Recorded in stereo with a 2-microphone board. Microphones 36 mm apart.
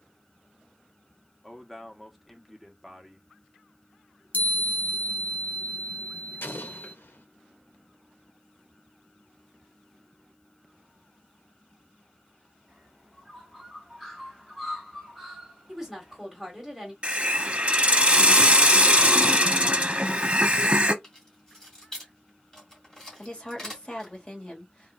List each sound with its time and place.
1.4 s a man speaking: centre (ahead or behind), 0.8 m
4.3 s a chime: 55° left (ahead or behind), 0.7 m
6.4 s an explosion: 80° left, 0.7 m
12.7 s a bird: centre (ahead or behind), 1.3 m
15.7 s a woman speaking: 10° right (ahead or behind), 1.5 m
17.0 s a hiss: 30° right (ahead or behind), 0.6 m
21.0 s keys jangling: 15° left (ahead or behind), 1.9 m
23.2 s a woman speaking: 25° left (ahead or behind), 1.6 m